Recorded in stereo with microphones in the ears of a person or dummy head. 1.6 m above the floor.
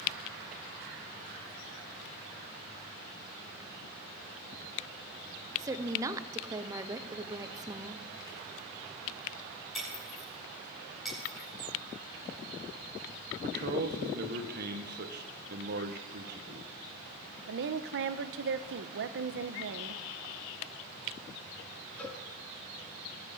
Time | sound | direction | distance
5.6 | a woman speaking | 20° right (ahead or behind) | 0.9 m
9.8 | breaking glass | centre (ahead or behind) | 9 m
13.4 | a man speaking | 50° right (ahead or behind) | 1.6 m
17.5 | a woman speaking | 60° right (ahead or behind) | 0.9 m
22.0 | a cowbell | 5° left (ahead or behind) | 4 m